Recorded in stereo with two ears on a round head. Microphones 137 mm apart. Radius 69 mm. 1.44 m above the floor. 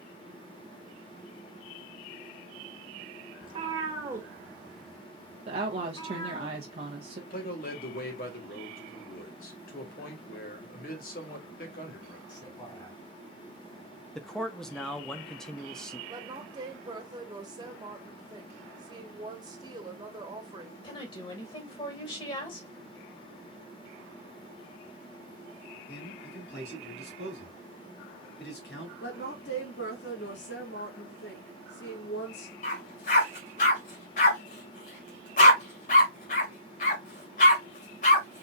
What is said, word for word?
The outlaws turn their eyes upon us. Plato led the way by the road to the woods, to a point where, amid somewhat thick undergrowth, the court was now one continual scene. Let not Dame Bertha nor Sir Martin think, seeing one steal another offering. Can I do anything for you, she asked? Then I can place at your disposal. It is Count... Let not Dame Bertha nor Sir Martin think, seeing one...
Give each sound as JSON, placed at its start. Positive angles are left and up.
{"t": 3.4, "sound": "a cat meowing", "side_deg": -35, "distance_m": 1.4}
{"t": 5.5, "sound": "a woman speaking", "side_deg": -45, "distance_m": 1.0}
{"t": 7.3, "sound": "a man speaking", "side_deg": 60, "distance_m": 1.7}
{"t": 12.3, "sound": "a man speaking", "side_deg": 30, "distance_m": 2.5}
{"t": 14.2, "sound": "a man speaking", "side_deg": 5, "distance_m": 0.5}
{"t": 16.1, "sound": "a woman speaking", "side_deg": -25, "distance_m": 1.3}
{"t": 20.8, "sound": "a woman speaking", "side_deg": 30, "distance_m": 2.5}
{"t": 25.9, "sound": "a man speaking", "side_deg": 75, "distance_m": 3.0}
{"t": 29.0, "sound": "a woman speaking", "side_deg": 75, "distance_m": 1.9}
{"t": 32.6, "sound": "a dog barking", "side_deg": 50, "distance_m": 1.8}